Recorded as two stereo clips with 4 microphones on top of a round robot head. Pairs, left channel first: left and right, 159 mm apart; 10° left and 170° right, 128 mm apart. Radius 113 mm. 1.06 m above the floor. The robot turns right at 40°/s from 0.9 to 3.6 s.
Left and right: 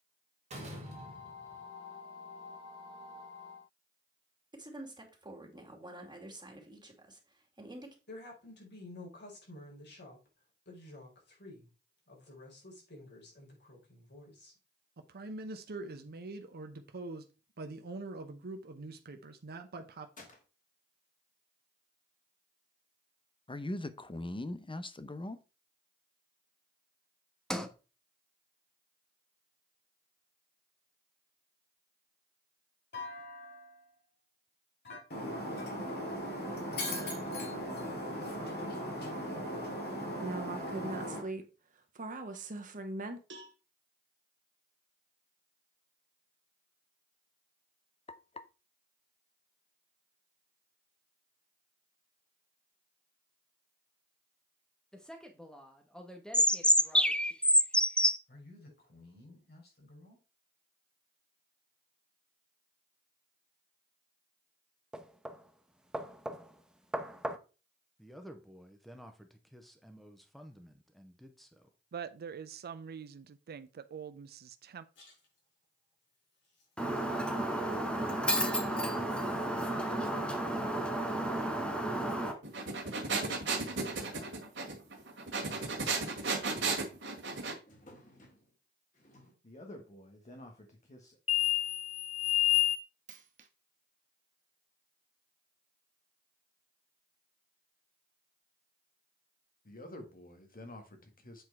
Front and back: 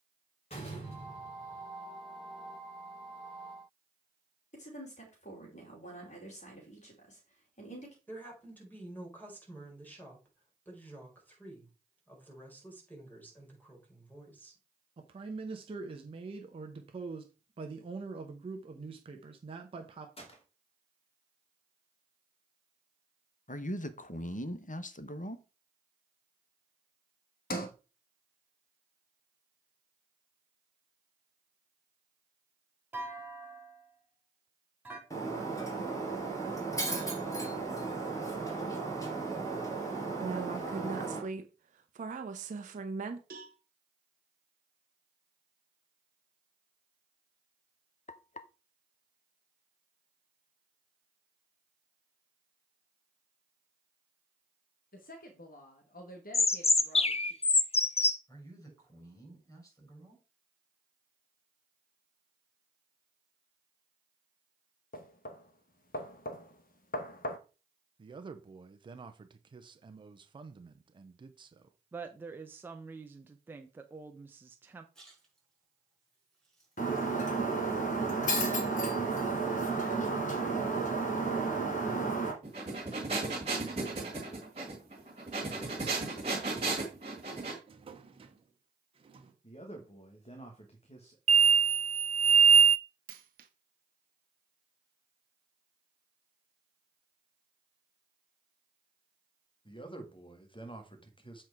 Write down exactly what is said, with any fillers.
Six of them stepped forward now, one on either side of each of us, and indicated There happened to be no customer in the shop but Jacques Three, of the restless fingers and the croaking voice. A prime minister is made or deposed by the owner of a group of newspapers, not by pop. Are you the queen? Asked the girl. No, I could not sleep, for I was suffering mentally. The second ballade, although dedicated to Robert She- Are you the queen? Asked the girl. The other boy then offered to kiss M O's fundament and did so. But there is some reason to think that old Missus Temp... The other boy then offered to kiss... The other boy then offered to kiss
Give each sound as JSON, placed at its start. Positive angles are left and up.
{"t": 0.5, "sound": "a door slam", "azimuth_deg": -45, "distance_m": 3.0}
{"t": 4.5, "sound": "a woman speaking", "azimuth_deg": -25, "distance_m": 2.5}
{"t": 8.1, "sound": "a woman speaking", "azimuth_deg": 85, "distance_m": 4.5}
{"t": 15.0, "sound": "a man speaking", "azimuth_deg": -115, "distance_m": 0.8}
{"t": 20.2, "sound": "a gunshot", "azimuth_deg": 55, "distance_m": 2.5}
{"t": 23.5, "sound": "a man speaking", "azimuth_deg": 30, "distance_m": 0.9}
{"t": 27.5, "sound": "a sliding door", "azimuth_deg": 5, "distance_m": 1.2}
{"t": 32.9, "sound": "a clunk", "azimuth_deg": 110, "distance_m": 5.5}
{"t": 35.1, "sound": "breaking glass", "azimuth_deg": 75, "distance_m": 3.0}
{"t": 40.2, "sound": "a woman speaking", "azimuth_deg": -135, "distance_m": 0.9}
{"t": 43.3, "sound": "a cowbell", "azimuth_deg": -125, "distance_m": 0.7}
{"t": 48.1, "sound": "frying", "azimuth_deg": 40, "distance_m": 0.7}
{"t": 54.9, "sound": "a woman speaking", "azimuth_deg": 5, "distance_m": 1.1}
{"t": 56.3, "sound": "a bird", "azimuth_deg": 10, "distance_m": 0.7}
{"t": 58.3, "sound": "a man speaking", "azimuth_deg": 75, "distance_m": 6.0}
{"t": 64.9, "sound": "knocking", "azimuth_deg": -5, "distance_m": 0.9}
{"t": 68.0, "sound": "a man speaking", "azimuth_deg": 180, "distance_m": 0.9}
{"t": 71.9, "sound": "a woman speaking", "azimuth_deg": -95, "distance_m": 0.5}
{"t": 75.0, "sound": "a splash", "azimuth_deg": 95, "distance_m": 4.5}
{"t": 76.8, "sound": "breaking glass", "azimuth_deg": 5, "distance_m": 1.5}
{"t": 82.4, "sound": "breathing", "azimuth_deg": -110, "distance_m": 1.6}
{"t": 87.7, "sound": "a drawer", "azimuth_deg": 140, "distance_m": 1.3}
{"t": 89.4, "sound": "a man speaking", "azimuth_deg": 50, "distance_m": 1.6}
{"t": 91.3, "sound": "an explosion", "azimuth_deg": 150, "distance_m": 0.7}
{"t": 93.1, "sound": "a dropped coin", "azimuth_deg": -140, "distance_m": 0.5}
{"t": 99.7, "sound": "a man speaking", "azimuth_deg": 60, "distance_m": 1.8}